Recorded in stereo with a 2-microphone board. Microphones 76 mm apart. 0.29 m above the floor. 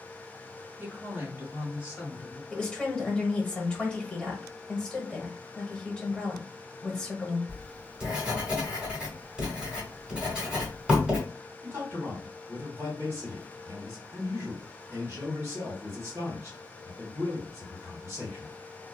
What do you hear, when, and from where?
0.8 s a woman speaking: 30° right (ahead or behind), 1.2 m; by 2.4 s 20° right (ahead or behind), 1.6 m
2.5 s a woman speaking: 15° left (ahead or behind), 1.1 m
7.5 s writing: 15° right (ahead or behind), 1.6 m
11.6 s a man speaking: 40° right (ahead or behind), 2.0 m